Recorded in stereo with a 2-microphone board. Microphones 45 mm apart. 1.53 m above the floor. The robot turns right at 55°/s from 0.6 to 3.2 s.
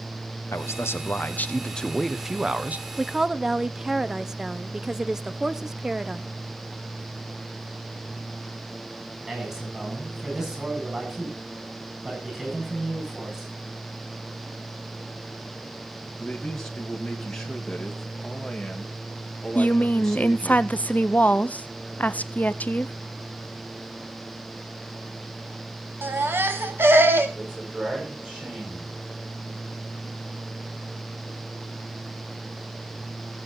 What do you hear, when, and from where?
0.5 s a man speaking: 100° left, 1.2 m; by 2.9 s 140° right, 1.2 m
3.0 s a woman speaking: centre (ahead or behind), 0.7 m; by 6.3 s 10° right (ahead or behind), 0.7 m
9.2 s a man speaking: 15° right (ahead or behind), 7.5 m
16.2 s a man speaking: 10° left (ahead or behind), 2 m
19.6 s a woman speaking: 35° left (ahead or behind), 0.7 m
26.0 s a baby crying: 50° right (ahead or behind), 1.9 m
27.4 s a man speaking: 25° right (ahead or behind), 9 m